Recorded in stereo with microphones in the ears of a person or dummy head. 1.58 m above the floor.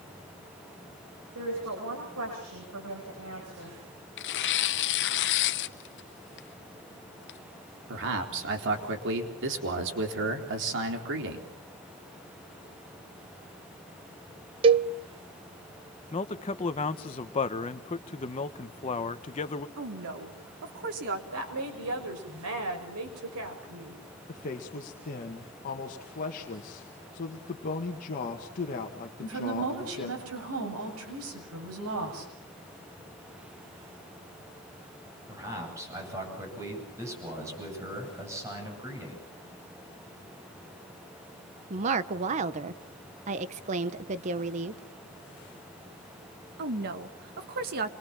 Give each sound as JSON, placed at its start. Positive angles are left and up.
{"t": 1.4, "sound": "a woman speaking", "side_deg": -90, "distance_m": 8.5}
{"t": 4.2, "sound": "tearing paper", "side_deg": 55, "distance_m": 0.8}
{"t": 7.9, "sound": "a man speaking", "side_deg": -65, "distance_m": 4.0}
{"t": 14.6, "sound": "a cowbell", "side_deg": -30, "distance_m": 0.6}
{"t": 16.1, "sound": "a man speaking", "side_deg": 30, "distance_m": 1.2}
{"t": 19.8, "sound": "a woman speaking", "side_deg": -65, "distance_m": 3.5}
{"t": 21.3, "sound": "a woman speaking", "side_deg": -85, "distance_m": 6.0}
{"t": 24.3, "sound": "a man speaking", "side_deg": 45, "distance_m": 2.0}
{"t": 29.2, "sound": "a woman speaking", "side_deg": -80, "distance_m": 8.0}
{"t": 35.3, "sound": "a man speaking", "side_deg": -15, "distance_m": 10.0}
{"t": 41.7, "sound": "a woman speaking", "side_deg": -40, "distance_m": 1.2}
{"t": 46.6, "sound": "a woman speaking", "side_deg": -55, "distance_m": 1.9}